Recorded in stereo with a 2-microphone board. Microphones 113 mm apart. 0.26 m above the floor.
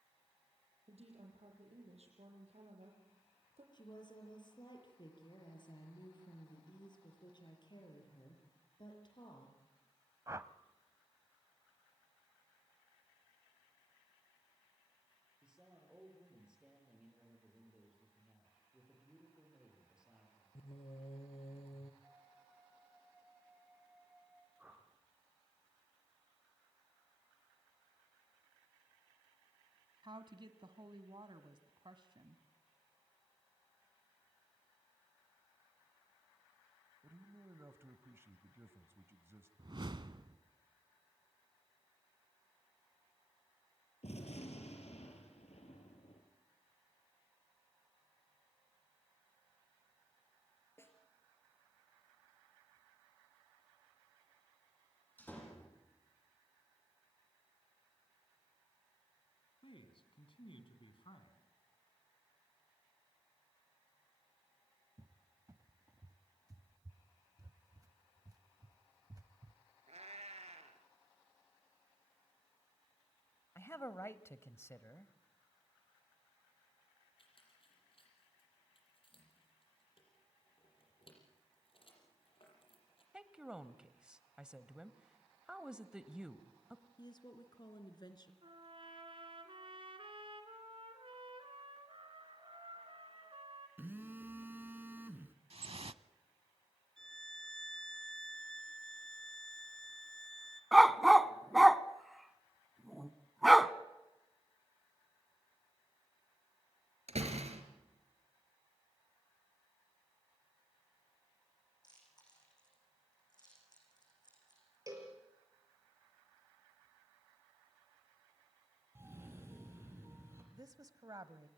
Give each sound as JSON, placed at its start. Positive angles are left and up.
{"t": 0.9, "sound": "a woman speaking", "side_deg": -70, "distance_m": 7.5}
{"t": 3.7, "sound": "a woman speaking", "side_deg": 45, "distance_m": 7.0}
{"t": 10.3, "sound": "a whoosh", "side_deg": -30, "distance_m": 0.8}
{"t": 15.4, "sound": "a man speaking", "side_deg": -5, "distance_m": 7.0}
{"t": 20.6, "sound": "singing", "side_deg": 70, "distance_m": 1.9}
{"t": 22.0, "sound": "a flute", "side_deg": -10, "distance_m": 8.5}
{"t": 24.6, "sound": "a whoosh", "side_deg": -15, "distance_m": 6.0}
{"t": 30.0, "sound": "a woman speaking", "side_deg": -45, "distance_m": 1.6}
{"t": 37.0, "sound": "a man speaking", "side_deg": -25, "distance_m": 1.3}
{"t": 39.6, "sound": "a whoosh", "side_deg": -45, "distance_m": 0.9}
{"t": 44.0, "sound": "a gunshot", "side_deg": 75, "distance_m": 4.0}
{"t": 50.8, "sound": "a snare drum", "side_deg": 20, "distance_m": 3.5}
{"t": 55.2, "sound": "a door slam", "side_deg": 15, "distance_m": 8.0}
{"t": 59.6, "sound": "a man speaking", "side_deg": 55, "distance_m": 2.5}
{"t": 65.0, "sound": "a cupboard door", "side_deg": -30, "distance_m": 0.6}
{"t": 69.9, "sound": "a cat meowing", "side_deg": -75, "distance_m": 2.0}
{"t": 73.5, "sound": "a man speaking", "side_deg": 25, "distance_m": 1.0}
{"t": 77.2, "sound": "a squeak", "side_deg": 50, "distance_m": 6.0}
{"t": 83.1, "sound": "a woman speaking", "side_deg": -10, "distance_m": 1.0}
{"t": 87.0, "sound": "a woman speaking", "side_deg": 40, "distance_m": 2.5}
{"t": 88.4, "sound": "a trumpet", "side_deg": -55, "distance_m": 2.5}
{"t": 93.8, "sound": "a phone buzzing", "side_deg": -20, "distance_m": 1.2}
{"t": 95.5, "sound": "dripping", "side_deg": -60, "distance_m": 0.7}
{"t": 97.0, "sound": "a violin", "side_deg": 5, "distance_m": 2.0}
{"t": 100.7, "sound": "a dog barking", "side_deg": 0, "distance_m": 0.7}
{"t": 107.1, "sound": "a door slam", "side_deg": -75, "distance_m": 3.0}
{"t": 111.8, "sound": "chewing", "side_deg": 40, "distance_m": 6.0}
{"t": 114.9, "sound": "a cowbell", "side_deg": -30, "distance_m": 6.5}
{"t": 119.0, "sound": "a cough", "side_deg": -25, "distance_m": 6.5}
{"t": 120.5, "sound": "a woman speaking", "side_deg": -35, "distance_m": 1.2}